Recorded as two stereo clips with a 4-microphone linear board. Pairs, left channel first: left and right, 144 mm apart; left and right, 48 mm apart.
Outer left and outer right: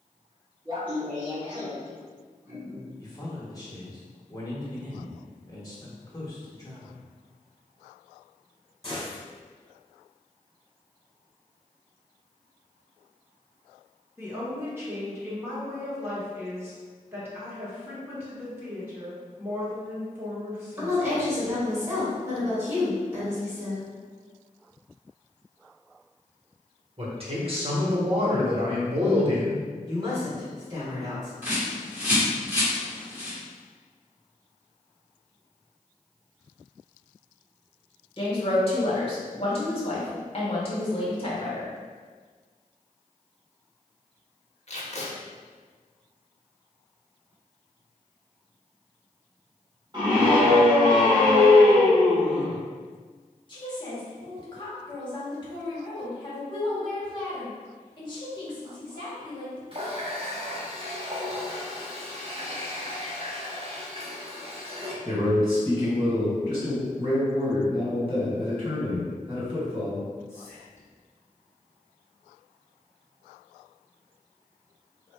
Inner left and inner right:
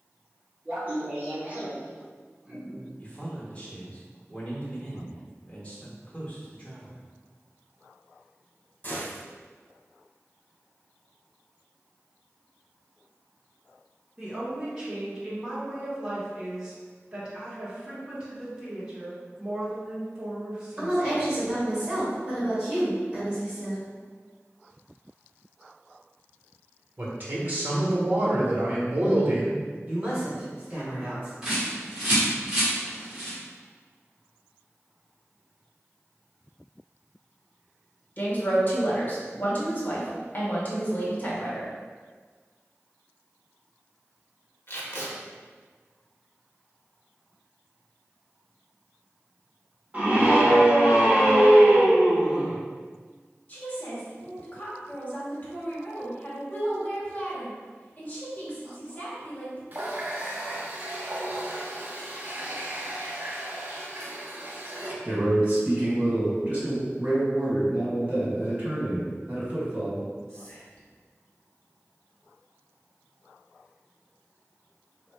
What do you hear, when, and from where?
0.7 s laughter: 35° right (ahead or behind), 1.6 m; by 2.9 s 15° right (ahead or behind), 1.1 m
3.0 s a man speaking: 25° left (ahead or behind), 1.0 m
8.8 s a gunshot: 35° left (ahead or behind), 1.2 m
14.2 s a woman speaking: 15° right (ahead or behind), 1.0 m
20.8 s a woman speaking: 20° right (ahead or behind), 1.9 m
27.0 s a man speaking: 40° right (ahead or behind), 0.9 m
29.9 s a man speaking: 25° right (ahead or behind), 1.6 m
31.4 s a bird: 10° right (ahead or behind), 1.4 m
38.2 s a woman speaking: 40° left (ahead or behind), 1.0 m
44.7 s tape being pulled: 50° left (ahead or behind), 0.7 m
49.9 s a scream: 30° right (ahead or behind), 1.0 m
53.5 s a woman speaking: 35° left (ahead or behind), 1.2 m
59.7 s a running tap: 40° right (ahead or behind), 0.6 m
65.0 s a man speaking: 35° right (ahead or behind), 1.6 m
70.3 s whispering: 20° left (ahead or behind), 0.7 m